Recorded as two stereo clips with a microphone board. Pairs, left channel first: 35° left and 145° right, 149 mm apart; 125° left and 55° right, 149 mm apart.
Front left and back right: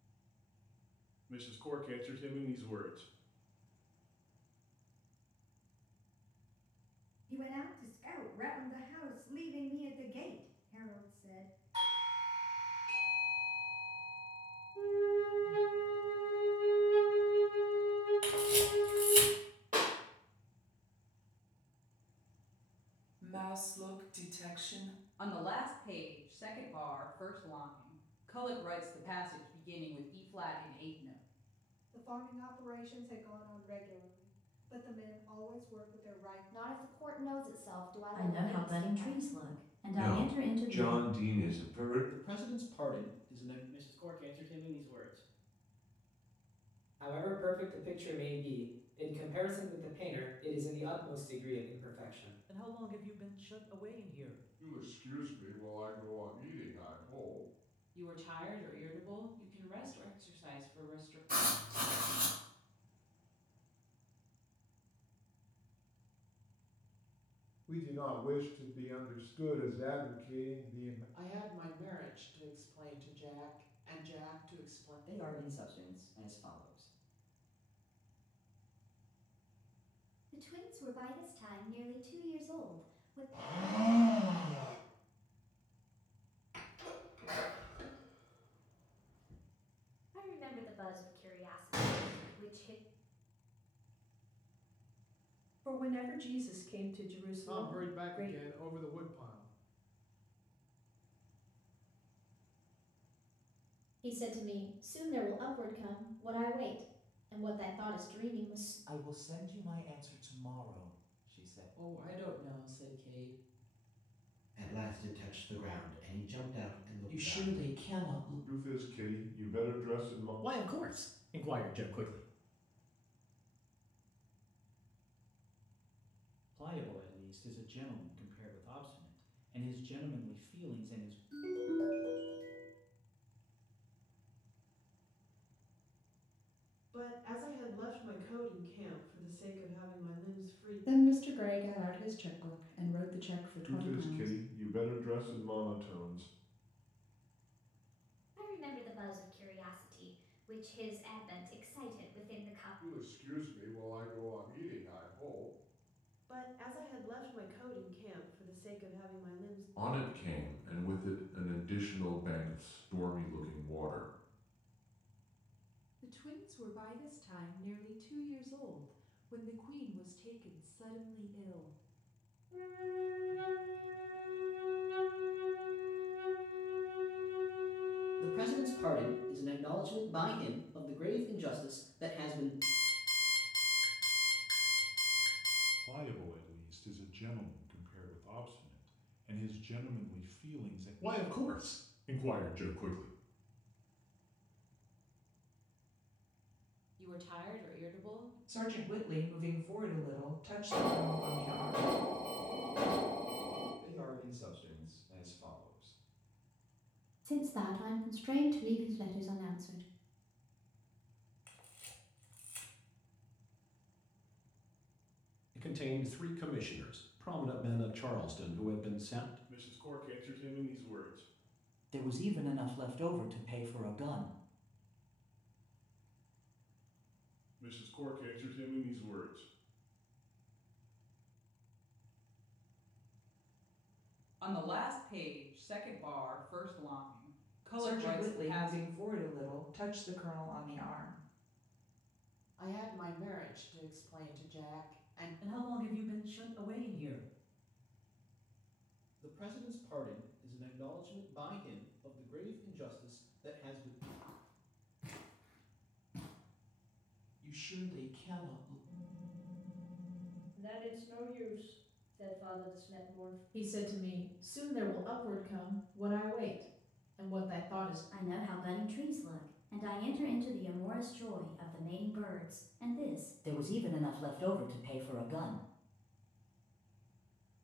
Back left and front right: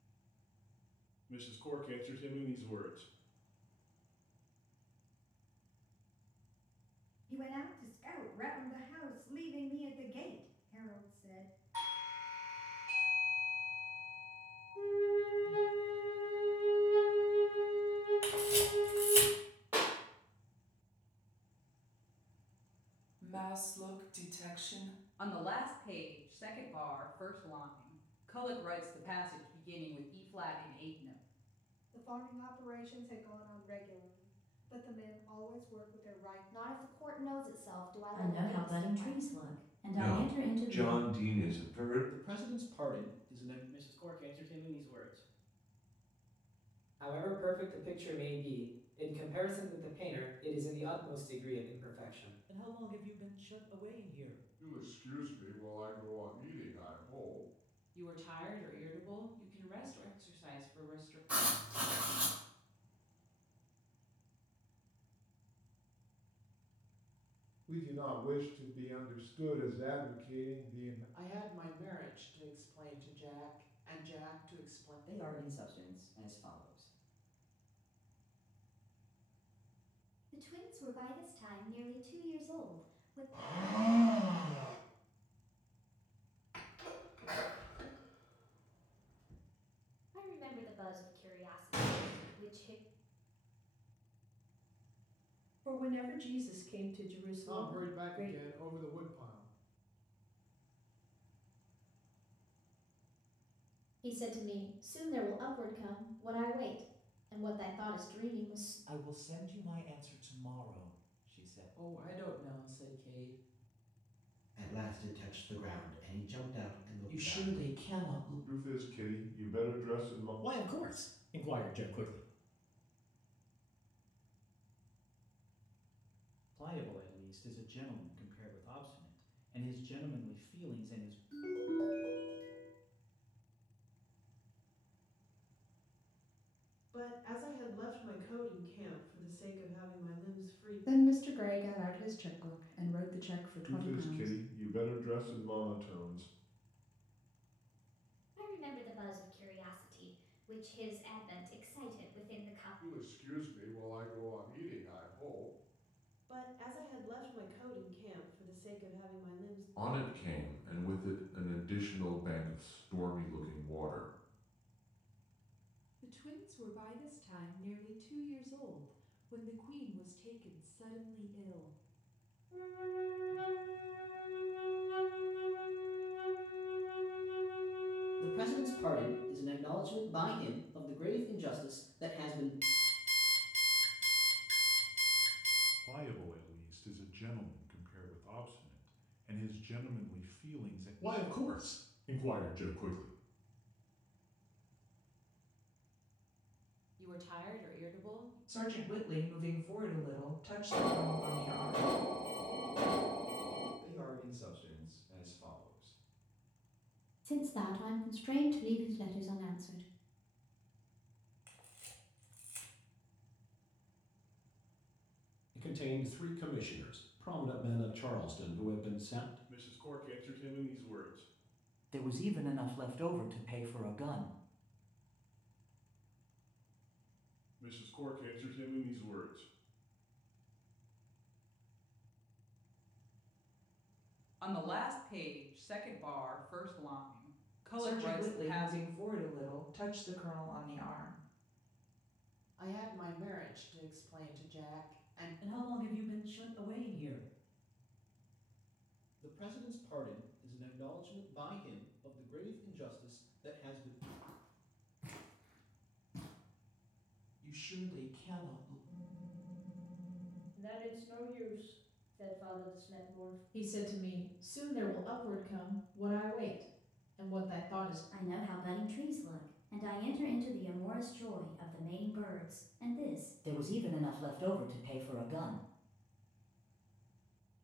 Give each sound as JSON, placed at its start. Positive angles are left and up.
{"t": 1.3, "sound": "a man speaking", "azimuth_deg": 130, "distance_m": 0.7}
{"t": 7.3, "sound": "a woman speaking", "azimuth_deg": -155, "distance_m": 1.5}
{"t": 11.7, "sound": "a doorbell", "azimuth_deg": -120, "distance_m": 1.8}
{"t": 14.8, "sound": "a flute", "azimuth_deg": 150, "distance_m": 1.3}
{"t": 18.2, "sound": "a camera shutter", "azimuth_deg": -125, "distance_m": 1.4}
{"t": 19.7, "sound": "a clap", "azimuth_deg": -130, "distance_m": 1.4}
{"t": 23.2, "sound": "a woman speaking", "azimuth_deg": -125, "distance_m": 1.0}
{"t": 25.2, "sound": "a woman speaking", "azimuth_deg": 70, "distance_m": 0.7}
{"t": 31.9, "sound": "a woman speaking", "azimuth_deg": 160, "distance_m": 1.3}
{"t": 36.5, "sound": "a woman speaking", "azimuth_deg": 80, "distance_m": 0.7}
{"t": 38.1, "sound": "a woman speaking", "azimuth_deg": 160, "distance_m": 1.2}
{"t": 39.9, "sound": "a man speaking", "azimuth_deg": -170, "distance_m": 1.4}
{"t": 42.1, "sound": "a man speaking", "azimuth_deg": -5, "distance_m": 0.8}
{"t": 43.7, "sound": "a man speaking", "azimuth_deg": -175, "distance_m": 0.9}
{"t": 47.0, "sound": "a man speaking", "azimuth_deg": -115, "distance_m": 1.3}
{"t": 52.5, "sound": "a man speaking", "azimuth_deg": -65, "distance_m": 0.5}
{"t": 54.6, "sound": "a man speaking", "azimuth_deg": -170, "distance_m": 1.8}
{"t": 58.0, "sound": "a woman speaking", "azimuth_deg": -150, "distance_m": 0.9}
{"t": 61.3, "sound": "writing", "azimuth_deg": -135, "distance_m": 0.7}
{"t": 67.7, "sound": "a man speaking", "azimuth_deg": -35, "distance_m": 0.5}
{"t": 71.1, "sound": "a woman speaking", "azimuth_deg": -125, "distance_m": 1.0}
{"t": 75.1, "sound": "a man speaking", "azimuth_deg": 80, "distance_m": 1.2}
{"t": 80.3, "sound": "a woman speaking", "azimuth_deg": -105, "distance_m": 1.4}
{"t": 83.3, "sound": "a blender", "azimuth_deg": -170, "distance_m": 1.8}
{"t": 86.5, "sound": "a sneeze", "azimuth_deg": -155, "distance_m": 1.8}
{"t": 90.1, "sound": "a woman speaking", "azimuth_deg": -20, "distance_m": 0.7}
{"t": 91.7, "sound": "a gunshot", "azimuth_deg": 150, "distance_m": 0.8}
{"t": 95.7, "sound": "a woman speaking", "azimuth_deg": -75, "distance_m": 0.6}
{"t": 97.5, "sound": "a man speaking", "azimuth_deg": -45, "distance_m": 0.5}
{"t": 104.0, "sound": "a woman speaking", "azimuth_deg": -110, "distance_m": 0.9}
{"t": 108.9, "sound": "a man speaking", "azimuth_deg": -85, "distance_m": 0.7}
{"t": 111.8, "sound": "a woman speaking", "azimuth_deg": -160, "distance_m": 0.7}
{"t": 114.6, "sound": "a man speaking", "azimuth_deg": -170, "distance_m": 1.6}
{"t": 117.1, "sound": "a woman speaking", "azimuth_deg": -170, "distance_m": 1.7}
{"t": 118.5, "sound": "a man speaking", "azimuth_deg": -110, "distance_m": 1.3}
{"t": 120.4, "sound": "a man speaking", "azimuth_deg": 135, "distance_m": 0.6}
{"t": 126.5, "sound": "a man speaking", "azimuth_deg": 180, "distance_m": 0.8}
{"t": 131.3, "sound": "a ringtone", "azimuth_deg": -155, "distance_m": 1.6}
{"t": 136.9, "sound": "a woman speaking", "azimuth_deg": -170, "distance_m": 1.8}
{"t": 140.9, "sound": "a woman speaking", "azimuth_deg": 65, "distance_m": 0.7}
{"t": 143.7, "sound": "a man speaking", "azimuth_deg": 135, "distance_m": 1.2}
{"t": 148.4, "sound": "a woman speaking", "azimuth_deg": 135, "distance_m": 1.1}
{"t": 152.8, "sound": "a man speaking", "azimuth_deg": -155, "distance_m": 0.9}
{"t": 156.3, "sound": "a woman speaking", "azimuth_deg": -70, "distance_m": 0.6}
{"t": 159.8, "sound": "a man speaking", "azimuth_deg": 65, "distance_m": 0.9}
{"t": 166.0, "sound": "a woman speaking", "azimuth_deg": 95, "distance_m": 0.9}
{"t": 172.5, "sound": "a flute", "azimuth_deg": -170, "distance_m": 1.6}
{"t": 178.2, "sound": "a man speaking", "azimuth_deg": 110, "distance_m": 0.9}
{"t": 182.6, "sound": "an alarm clock", "azimuth_deg": -30, "distance_m": 0.5}
{"t": 185.8, "sound": "a man speaking", "azimuth_deg": -125, "distance_m": 0.5}
{"t": 191.0, "sound": "a man speaking", "azimuth_deg": 105, "distance_m": 0.8}
{"t": 197.0, "sound": "a woman speaking", "azimuth_deg": -110, "distance_m": 0.6}
{"t": 198.5, "sound": "a woman speaking", "azimuth_deg": -170, "distance_m": 1.9}
{"t": 200.7, "sound": "an alarm", "azimuth_deg": 140, "distance_m": 1.3}
{"t": 203.8, "sound": "a man speaking", "azimuth_deg": -130, "distance_m": 1.2}
{"t": 207.2, "sound": "a woman speaking", "azimuth_deg": 155, "distance_m": 0.8}
{"t": 211.5, "sound": "a camera shutter", "azimuth_deg": -20, "distance_m": 0.6}
{"t": 215.6, "sound": "a man speaking", "azimuth_deg": 115, "distance_m": 0.7}
{"t": 219.5, "sound": "a man speaking", "azimuth_deg": -155, "distance_m": 1.4}
{"t": 221.9, "sound": "a man speaking", "azimuth_deg": -130, "distance_m": 0.5}
{"t": 227.6, "sound": "a man speaking", "azimuth_deg": 70, "distance_m": 1.2}
{"t": 234.4, "sound": "a woman speaking", "azimuth_deg": -145, "distance_m": 0.7}
{"t": 237.8, "sound": "a woman speaking", "azimuth_deg": 180, "distance_m": 1.5}
{"t": 242.6, "sound": "a woman speaking", "azimuth_deg": -10, "distance_m": 0.8}
{"t": 245.4, "sound": "a man speaking", "azimuth_deg": 135, "distance_m": 1.3}
{"t": 249.2, "sound": "a man speaking", "azimuth_deg": 155, "distance_m": 1.3}
{"t": 254.0, "sound": "footsteps", "azimuth_deg": -90, "distance_m": 1.1}
{"t": 257.4, "sound": "a woman speaking", "azimuth_deg": -170, "distance_m": 1.7}
{"t": 258.9, "sound": "typing on a keyboard", "azimuth_deg": -170, "distance_m": 1.7}
{"t": 260.6, "sound": "a woman speaking", "azimuth_deg": -140, "distance_m": 1.2}
{"t": 263.5, "sound": "a woman speaking", "azimuth_deg": 140, "distance_m": 1.0}
{"t": 268.1, "sound": "a woman speaking", "azimuth_deg": 100, "distance_m": 0.9}
{"t": 273.4, "sound": "a man speaking", "azimuth_deg": -20, "distance_m": 1.0}